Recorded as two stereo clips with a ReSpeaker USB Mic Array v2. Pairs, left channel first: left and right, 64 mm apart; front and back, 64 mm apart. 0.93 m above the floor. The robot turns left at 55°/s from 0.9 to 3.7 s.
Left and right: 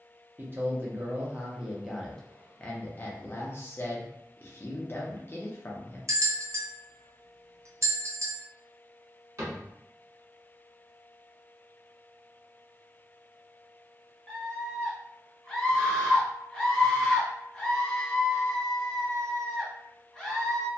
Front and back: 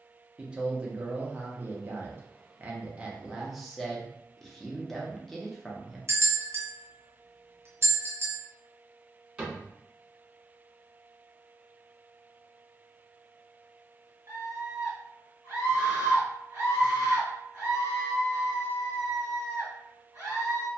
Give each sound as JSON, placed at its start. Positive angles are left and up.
{"t": 0.4, "sound": "a man speaking", "azimuth_deg": -120, "distance_m": 0.7}
{"t": 6.1, "sound": "a bell", "azimuth_deg": -135, "distance_m": 0.6}
{"t": 9.4, "sound": "a cupboard door", "azimuth_deg": -115, "distance_m": 1.4}
{"t": 14.3, "sound": "a scream", "azimuth_deg": 170, "distance_m": 1.5}